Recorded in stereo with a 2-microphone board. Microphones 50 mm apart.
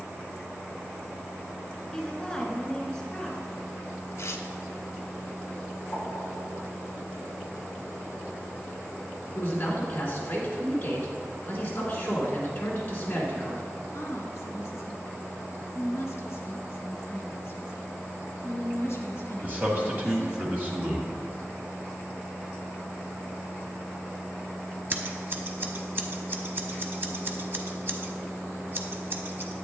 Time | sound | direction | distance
1.9 | a woman speaking | 10° left (ahead or behind) | 1.4 m
4.2 | tearing paper | 65° left (ahead or behind) | 0.7 m
5.9 | tapping | 15° left (ahead or behind) | 2 m
9.3 | a man speaking | 30° left (ahead or behind) | 2.5 m
13.9 | a woman speaking | 55° left (ahead or behind) | 2 m
19.4 | a man speaking | 30° right (ahead or behind) | 1.5 m
24.9 | scissors | 45° right (ahead or behind) | 0.6 m